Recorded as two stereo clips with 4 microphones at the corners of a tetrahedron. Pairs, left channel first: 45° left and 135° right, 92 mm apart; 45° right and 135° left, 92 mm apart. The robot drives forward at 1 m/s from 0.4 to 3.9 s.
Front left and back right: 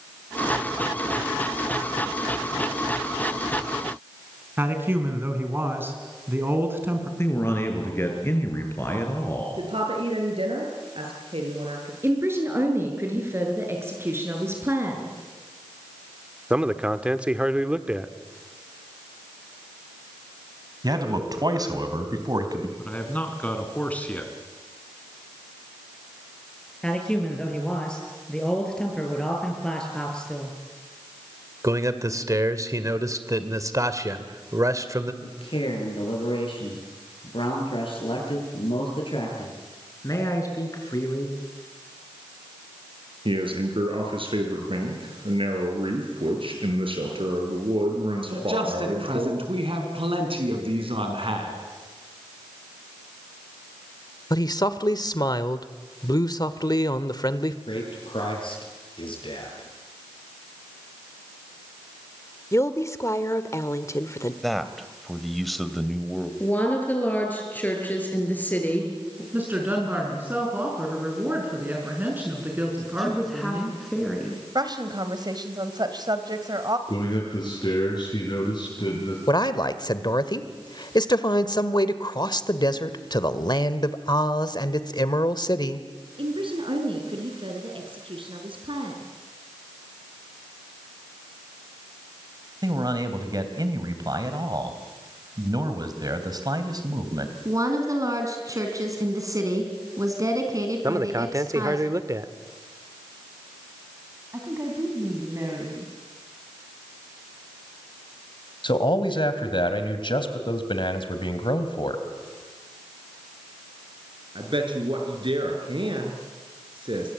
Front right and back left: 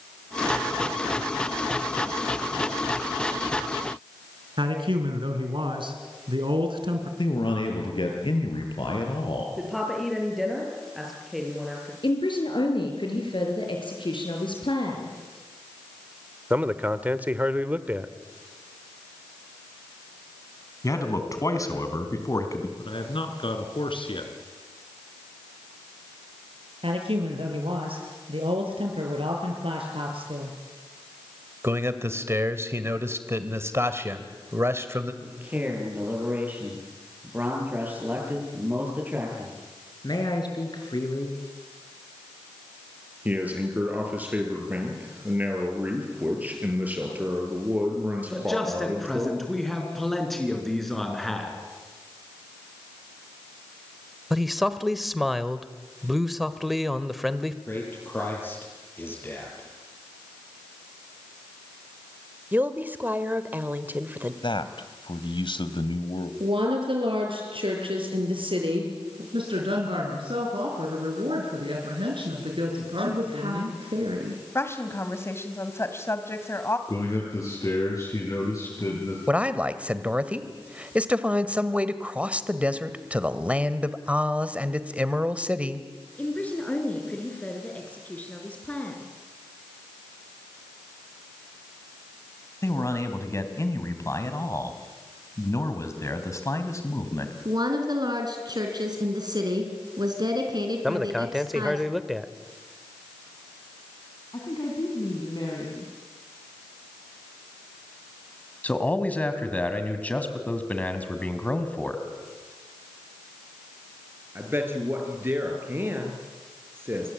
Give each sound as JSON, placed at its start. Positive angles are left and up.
{"t": 4.6, "sound": "a man speaking", "azimuth_deg": 160, "distance_m": 4.5}
{"t": 7.2, "sound": "a man speaking", "azimuth_deg": -20, "distance_m": 5.5}
{"t": 9.6, "sound": "a woman speaking", "azimuth_deg": -135, "distance_m": 7.5}
{"t": 12.0, "sound": "a woman speaking", "azimuth_deg": -70, "distance_m": 7.0}
{"t": 16.5, "sound": "a man speaking", "azimuth_deg": 170, "distance_m": 1.1}
{"t": 20.8, "sound": "a man speaking", "azimuth_deg": -95, "distance_m": 3.5}
{"t": 22.8, "sound": "a man speaking", "azimuth_deg": -30, "distance_m": 4.5}
{"t": 26.8, "sound": "a man speaking", "azimuth_deg": 125, "distance_m": 7.0}
{"t": 31.6, "sound": "a man speaking", "azimuth_deg": -175, "distance_m": 2.0}
{"t": 35.2, "sound": "a man speaking", "azimuth_deg": 65, "distance_m": 8.0}
{"t": 40.0, "sound": "a man speaking", "azimuth_deg": -5, "distance_m": 6.5}
{"t": 43.2, "sound": "a man speaking", "azimuth_deg": -155, "distance_m": 7.0}
{"t": 48.3, "sound": "a man speaking", "azimuth_deg": -135, "distance_m": 5.5}
{"t": 54.3, "sound": "a man speaking", "azimuth_deg": 45, "distance_m": 1.2}
{"t": 57.7, "sound": "a man speaking", "azimuth_deg": 20, "distance_m": 8.0}
{"t": 62.5, "sound": "a woman speaking", "azimuth_deg": 80, "distance_m": 1.6}
{"t": 64.4, "sound": "a man speaking", "azimuth_deg": -45, "distance_m": 2.0}
{"t": 66.4, "sound": "a woman speaking", "azimuth_deg": 115, "distance_m": 7.0}
{"t": 69.3, "sound": "a woman speaking", "azimuth_deg": 155, "distance_m": 6.5}
{"t": 73.0, "sound": "a woman speaking", "azimuth_deg": 135, "distance_m": 4.5}
{"t": 74.5, "sound": "a woman speaking", "azimuth_deg": -105, "distance_m": 3.0}
{"t": 76.9, "sound": "a man speaking", "azimuth_deg": 5, "distance_m": 7.0}
{"t": 79.3, "sound": "a man speaking", "azimuth_deg": 60, "distance_m": 1.5}
{"t": 86.2, "sound": "a woman speaking", "azimuth_deg": -120, "distance_m": 6.0}
{"t": 92.6, "sound": "a man speaking", "azimuth_deg": -100, "distance_m": 3.0}
{"t": 97.5, "sound": "a woman speaking", "azimuth_deg": 175, "distance_m": 4.0}
{"t": 100.8, "sound": "a man speaking", "azimuth_deg": -135, "distance_m": 1.2}
{"t": 104.3, "sound": "a woman speaking", "azimuth_deg": -80, "distance_m": 4.5}
{"t": 108.6, "sound": "a man speaking", "azimuth_deg": 25, "distance_m": 2.5}
{"t": 114.3, "sound": "a man speaking", "azimuth_deg": -160, "distance_m": 5.5}